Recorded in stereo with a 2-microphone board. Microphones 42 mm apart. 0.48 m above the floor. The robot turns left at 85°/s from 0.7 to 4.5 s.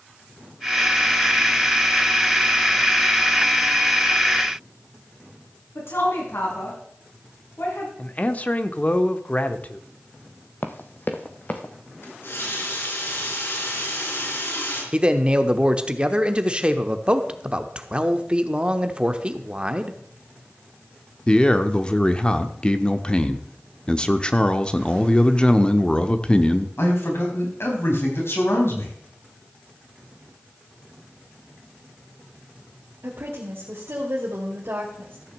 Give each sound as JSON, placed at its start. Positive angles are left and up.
{"t": 5.8, "sound": "a woman speaking", "side_deg": 75, "distance_m": 5.0}
{"t": 8.0, "sound": "a man speaking", "side_deg": 35, "distance_m": 0.8}
{"t": 10.6, "sound": "running footsteps", "side_deg": 50, "distance_m": 0.8}
{"t": 12.0, "sound": "a running tap", "side_deg": 70, "distance_m": 4.5}
{"t": 14.9, "sound": "a man speaking", "side_deg": -25, "distance_m": 1.0}
{"t": 21.3, "sound": "a man speaking", "side_deg": 25, "distance_m": 0.8}
{"t": 26.8, "sound": "a man speaking", "side_deg": 70, "distance_m": 4.0}
{"t": 33.0, "sound": "a woman speaking", "side_deg": -60, "distance_m": 2.5}